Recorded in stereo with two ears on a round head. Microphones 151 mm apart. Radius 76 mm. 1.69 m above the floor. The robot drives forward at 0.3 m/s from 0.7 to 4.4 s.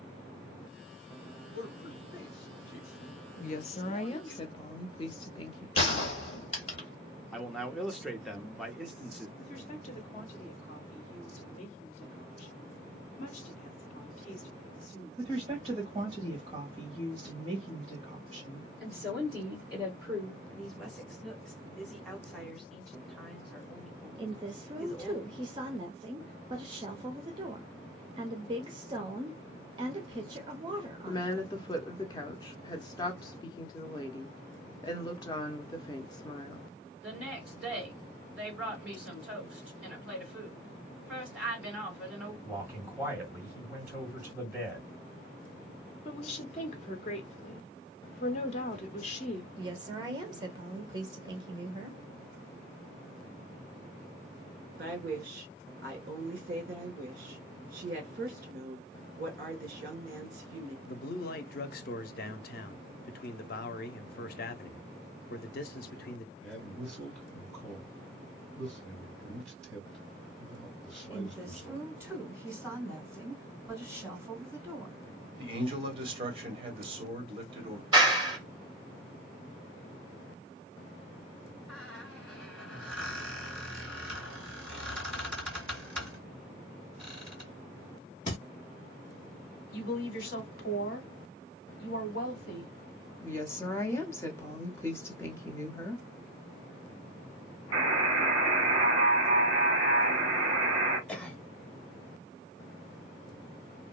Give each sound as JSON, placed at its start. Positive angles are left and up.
{"t": 1.5, "sound": "a man speaking", "side_deg": 55, "distance_m": 1.2}
{"t": 3.4, "sound": "a woman speaking", "side_deg": 50, "distance_m": 0.5}
{"t": 5.8, "sound": "a gunshot", "side_deg": 35, "distance_m": 1.1}
{"t": 7.3, "sound": "a man speaking", "side_deg": 0, "distance_m": 0.6}
{"t": 9.4, "sound": "a woman speaking", "side_deg": 45, "distance_m": 1.1}
{"t": 15.2, "sound": "a woman speaking", "side_deg": -35, "distance_m": 1.3}
{"t": 18.8, "sound": "a woman speaking", "side_deg": 0, "distance_m": 1.4}
{"t": 20.5, "sound": "a woman speaking", "side_deg": 0, "distance_m": 0.8}
{"t": 24.2, "sound": "a woman speaking", "side_deg": -30, "distance_m": 0.5}
{"t": 31.1, "sound": "a woman speaking", "side_deg": 25, "distance_m": 0.6}
{"t": 37.0, "sound": "a woman speaking", "side_deg": -5, "distance_m": 1.8}
{"t": 42.4, "sound": "a man speaking", "side_deg": -10, "distance_m": 2.0}
{"t": 46.0, "sound": "a woman speaking", "side_deg": 40, "distance_m": 0.9}
{"t": 49.5, "sound": "a woman speaking", "side_deg": -25, "distance_m": 0.9}
{"t": 54.8, "sound": "a woman speaking", "side_deg": -55, "distance_m": 1.4}
{"t": 60.9, "sound": "a man speaking", "side_deg": 60, "distance_m": 0.5}
{"t": 66.4, "sound": "a man speaking", "side_deg": -15, "distance_m": 2.0}
{"t": 71.1, "sound": "a woman speaking", "side_deg": -15, "distance_m": 2.0}
{"t": 75.4, "sound": "a man speaking", "side_deg": -30, "distance_m": 1.0}
{"t": 77.9, "sound": "a clap", "side_deg": -25, "distance_m": 1.6}
{"t": 81.7, "sound": "a squeak", "side_deg": -5, "distance_m": 2.0}
{"t": 88.3, "sound": "a thud", "side_deg": 25, "distance_m": 1.1}
{"t": 89.7, "sound": "a woman speaking", "side_deg": 65, "distance_m": 1.2}
{"t": 93.2, "sound": "a woman speaking", "side_deg": 15, "distance_m": 0.8}
{"t": 97.7, "sound": "a buzzer", "side_deg": -30, "distance_m": 2.0}
{"t": 101.1, "sound": "a cough", "side_deg": 5, "distance_m": 0.7}